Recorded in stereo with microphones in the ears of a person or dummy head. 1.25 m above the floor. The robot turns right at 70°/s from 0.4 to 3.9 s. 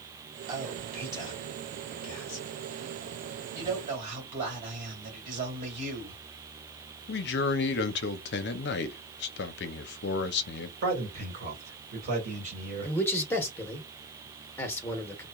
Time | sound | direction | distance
0.5 | a man speaking | 25° right | 1.7 m
7.1 | a man speaking | 55° left (ahead or behind) | 0.5 m
10.8 | a man speaking | 40° right (ahead or behind) | 1.9 m
12.8 | a man speaking | 10° left (ahead or behind) | 0.8 m